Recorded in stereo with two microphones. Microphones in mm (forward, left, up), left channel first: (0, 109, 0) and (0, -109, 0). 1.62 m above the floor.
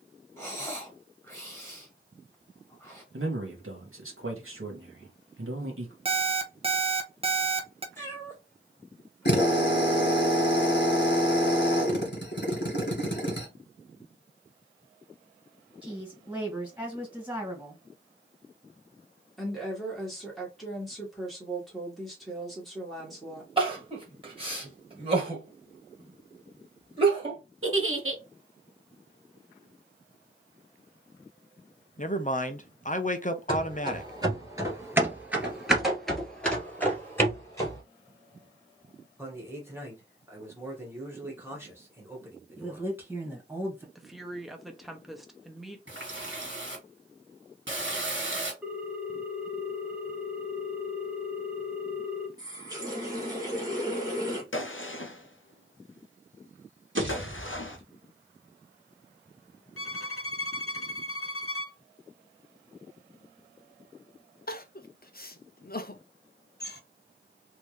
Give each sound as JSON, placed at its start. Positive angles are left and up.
{"t": 0.4, "sound": "breathing", "side_deg": 10, "distance_m": 1.4}
{"t": 3.1, "sound": "a man speaking", "side_deg": -70, "distance_m": 1.3}
{"t": 6.0, "sound": "an alarm clock", "side_deg": -25, "distance_m": 0.7}
{"t": 8.0, "sound": "a cat meowing", "side_deg": 10, "distance_m": 1.5}
{"t": 9.2, "sound": "a drill", "side_deg": 55, "distance_m": 1.9}
{"t": 15.8, "sound": "a woman speaking", "side_deg": -10, "distance_m": 2.0}
{"t": 19.4, "sound": "a woman speaking", "side_deg": 0, "distance_m": 1.7}
{"t": 23.6, "sound": "crying", "side_deg": -25, "distance_m": 1.8}
{"t": 27.6, "sound": "a giggle", "side_deg": -70, "distance_m": 0.9}
{"t": 32.0, "sound": "a man speaking", "side_deg": 35, "distance_m": 0.6}
{"t": 33.5, "sound": "running footsteps", "side_deg": -25, "distance_m": 1.8}
{"t": 39.2, "sound": "a man speaking", "side_deg": -10, "distance_m": 1.8}
{"t": 42.6, "sound": "a man speaking", "side_deg": -10, "distance_m": 2.0}
{"t": 44.0, "sound": "a woman speaking", "side_deg": 0, "distance_m": 0.8}
{"t": 45.9, "sound": "a running tap", "side_deg": -60, "distance_m": 1.8}
{"t": 48.6, "sound": "a ringtone", "side_deg": -5, "distance_m": 1.2}
{"t": 52.4, "sound": "a running tap", "side_deg": -15, "distance_m": 1.6}
{"t": 54.5, "sound": "a gunshot", "side_deg": 65, "distance_m": 0.5}
{"t": 57.0, "sound": "a pop", "side_deg": -60, "distance_m": 1.2}
{"t": 59.8, "sound": "a violin", "side_deg": 85, "distance_m": 0.6}
{"t": 64.5, "sound": "crying", "side_deg": 45, "distance_m": 0.5}
{"t": 66.6, "sound": "a bird", "side_deg": 50, "distance_m": 0.6}